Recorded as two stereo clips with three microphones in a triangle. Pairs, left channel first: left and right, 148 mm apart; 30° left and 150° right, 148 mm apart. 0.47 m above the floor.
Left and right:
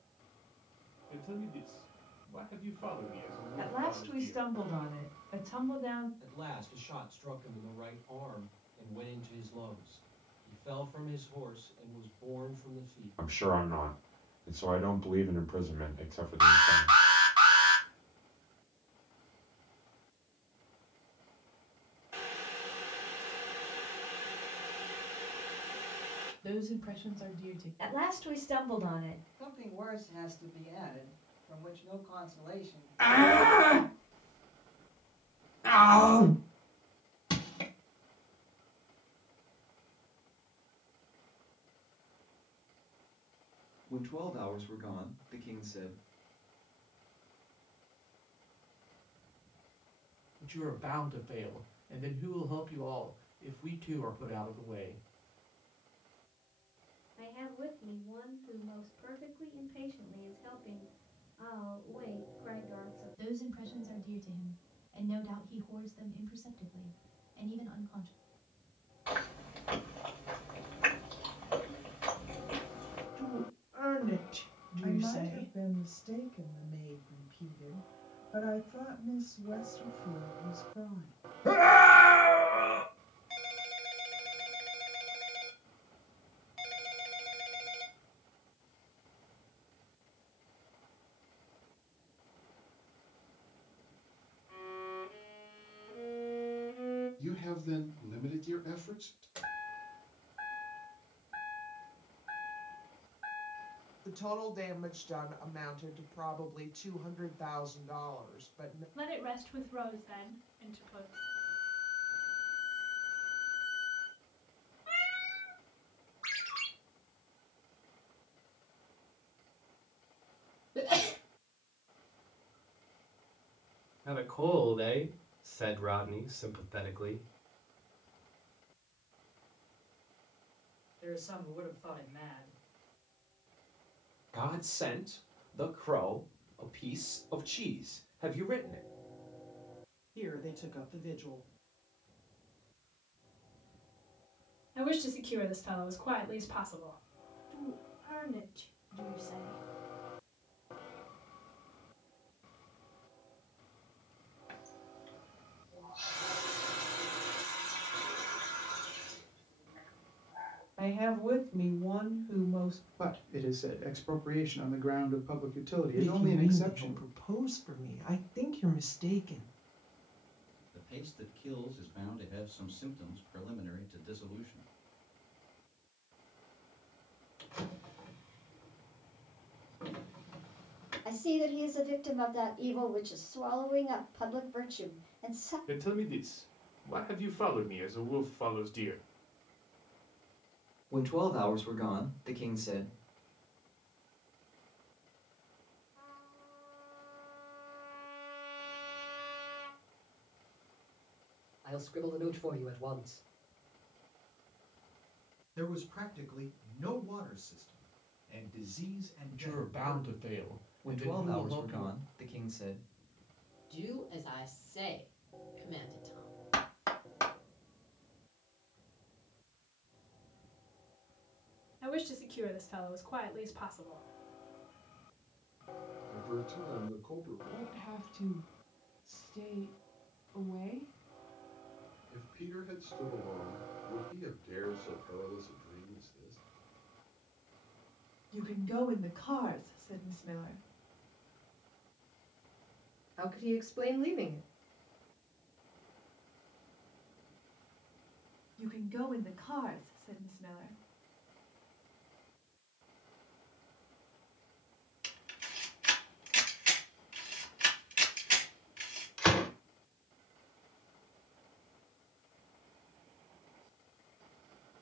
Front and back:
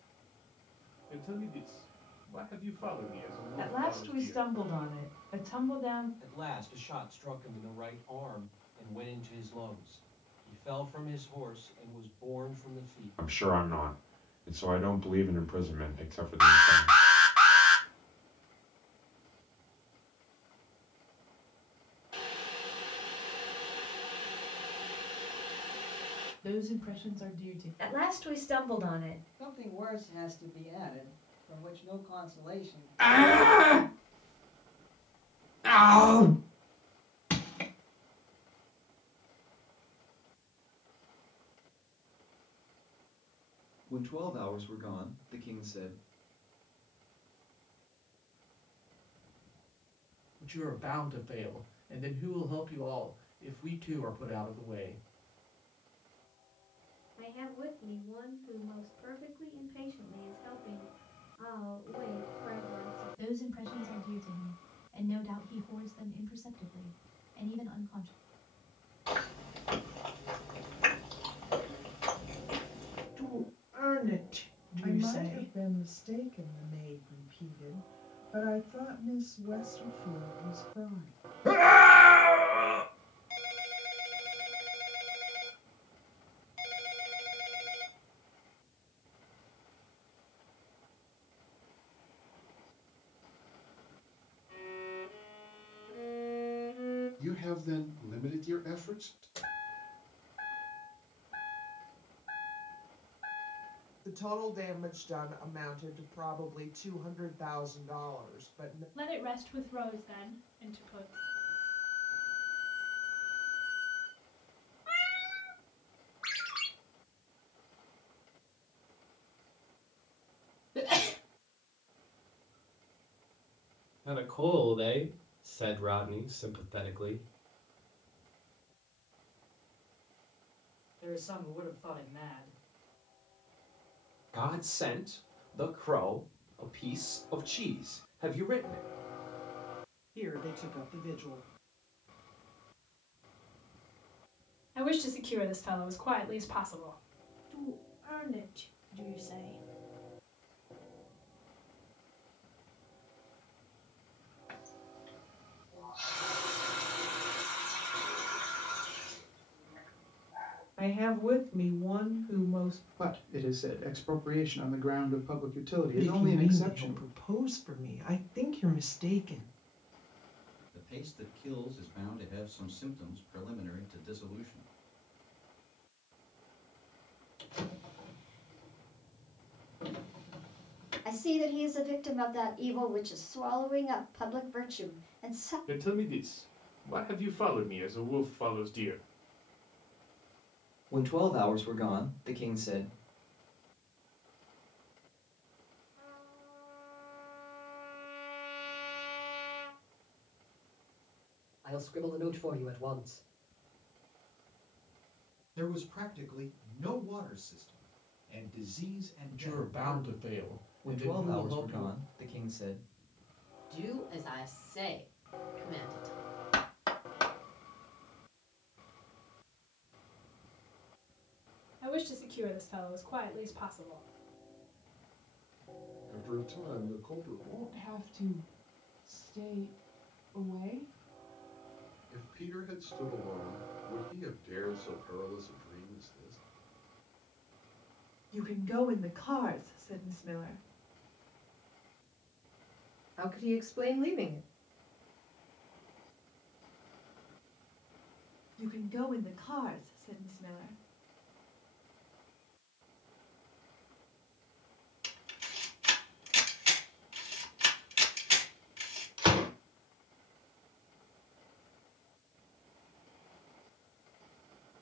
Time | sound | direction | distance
1.1 | a man speaking | 55° right | 1.4 m
3.6 | a woman speaking | 25° right | 1.4 m
6.2 | a man speaking | 55° right | 1.5 m
13.2 | a man speaking | 75° right | 1.1 m
16.4 | an alarm | 70° right | 0.6 m
22.1 | boiling | 150° right | 0.5 m
26.4 | a woman speaking | 40° right | 1.5 m
27.8 | a woman speaking | 65° right | 2 m
29.4 | a man speaking | 5° left | 1.5 m
33.0 | a shout | 125° left | 0.8 m
37.3 | crushing | 95° left | 0.7 m
43.9 | a man speaking | 5° right | 1.7 m
50.4 | a woman speaking | 40° right | 1.2 m
57.2 | a woman speaking | 25° right | 1.7 m
63.2 | a woman speaking | 35° right | 2 m
69.1 | chewing | 10° right | 1.9 m
73.2 | a woman speaking | 40° right | 1.7 m
74.8 | a woman speaking | 135° left | 0.8 m
81.5 | a scream | 125° left | 0.8 m
83.3 | a ringtone | straight ahead | 0.7 m
94.5 | a violin | straight ahead | 1.6 m
97.2 | a man speaking | 85° left | 1.1 m
99.3 | a chime | 10° right | 0.7 m
104.0 | a woman speaking | 170° left | 0.7 m
109.0 | a woman speaking | 10° right | 2 m
111.1 | a violin | 175° left | 0.6 m
114.9 | a cat meowing | 60° left | 0.6 m
116.2 | a ringtone | 65° right | 1.2 m
120.8 | a sneeze | 65° right | 1.1 m
124.0 | a man speaking | 155° right | 1.0 m
131.0 | a man speaking | 5° right | 1.8 m
134.3 | a man speaking | 120° right | 1.1 m
140.2 | a man speaking | 85° left | 0.7 m
144.8 | a woman speaking | 60° right | 2.0 m
147.5 | a woman speaking | 45° left | 1.2 m
154.5 | a running tap | 50° right | 1.5 m
160.8 | a woman speaking | 45° right | 1.9 m
163.0 | a man speaking | 135° right | 0.9 m
166.0 | a woman speaking | 130° left | 0.7 m
170.7 | a man speaking | 65° right | 1.8 m
177.4 | a drawer | 20° right | 1.6 m
181.1 | a woman speaking | 65° right | 1.1 m
185.7 | a man speaking | 40° left | 1.0 m
190.9 | a man speaking | straight ahead | 1.2 m
195.9 | a trumpet | 60° right | 2 m
201.6 | a man speaking | 95° right | 1.1 m
205.6 | a man speaking | 145° right | 1.5 m
209.3 | a woman speaking | 115° right | 1.0 m
210.8 | a man speaking | 175° right | 0.8 m
213.7 | a woman speaking | 95° left | 1.0 m
216.5 | knocking | 45° left | 0.6 m
221.8 | a woman speaking | 175° right | 0.9 m
226.1 | a man speaking | 90° right | 1.4 m
227.4 | a woman speaking | 175° left | 0.8 m
232.1 | a man speaking | 30° left | 1.5 m
238.3 | a woman speaking | 85° left | 0.9 m
243.2 | a woman speaking | 105° right | 1.0 m
248.6 | a woman speaking | 15° right | 1.0 m
255.0 | a camera shutter | 105° right | 0.8 m
259.2 | a gunshot | 175° left | 0.5 m